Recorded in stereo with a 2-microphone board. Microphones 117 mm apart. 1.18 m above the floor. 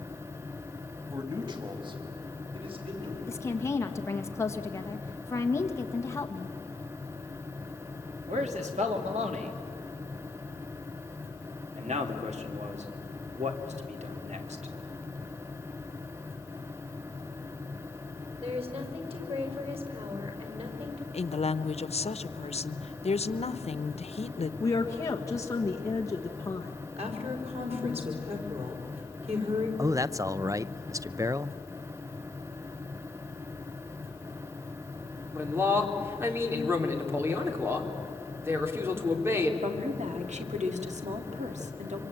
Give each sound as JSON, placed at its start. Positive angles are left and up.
{"t": 1.1, "sound": "a man speaking", "side_deg": -35, "distance_m": 2.5}
{"t": 3.3, "sound": "a woman speaking", "side_deg": 25, "distance_m": 1.9}
{"t": 8.3, "sound": "a man speaking", "side_deg": -75, "distance_m": 3.0}
{"t": 11.8, "sound": "a man speaking", "side_deg": -75, "distance_m": 2.5}
{"t": 18.4, "sound": "a woman speaking", "side_deg": -55, "distance_m": 5.0}
{"t": 21.1, "sound": "a woman speaking", "side_deg": 60, "distance_m": 0.9}
{"t": 24.6, "sound": "a woman speaking", "side_deg": 25, "distance_m": 1.6}
{"t": 27.0, "sound": "a woman speaking", "side_deg": -60, "distance_m": 4.5}
{"t": 29.8, "sound": "a man speaking", "side_deg": -25, "distance_m": 0.5}
{"t": 35.4, "sound": "a man speaking", "side_deg": -20, "distance_m": 3.0}
{"t": 39.6, "sound": "a woman speaking", "side_deg": -80, "distance_m": 2.0}